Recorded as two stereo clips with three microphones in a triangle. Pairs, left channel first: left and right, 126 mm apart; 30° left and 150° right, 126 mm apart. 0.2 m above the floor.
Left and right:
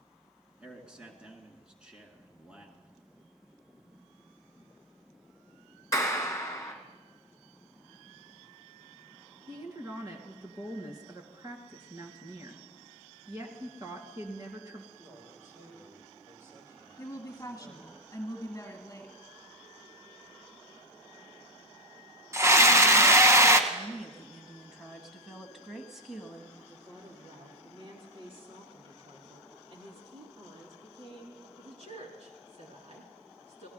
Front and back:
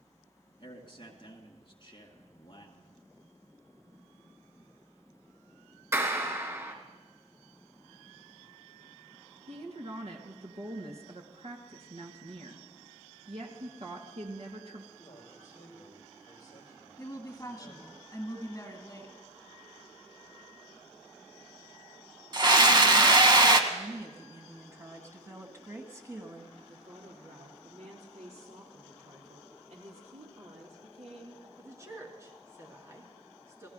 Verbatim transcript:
Eric sat down in his chair and laughed. He entered on it with the boldness of a practiced mountaineer, yet he thought he had never traversed. They will be fashionable, and will be married late. Many of the Indian tribes developed great skill in the thought of Ralph. The man's face softened a trifle, and his keen eyes became, "The church," said I, still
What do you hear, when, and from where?
0.6 s a man speaking: 10° right, 2 m
5.9 s a clap: 150° left, 2 m
9.5 s a woman speaking: 145° right, 2.5 m
15.0 s a man speaking: 25° right, 7 m
17.0 s a woman speaking: 60° left, 1.8 m
22.3 s a scream: 140° right, 1.5 m
23.7 s a woman speaking: 175° right, 1.6 m
26.6 s a woman speaking: 130° right, 4.5 m
31.6 s a woman speaking: 90° right, 2.5 m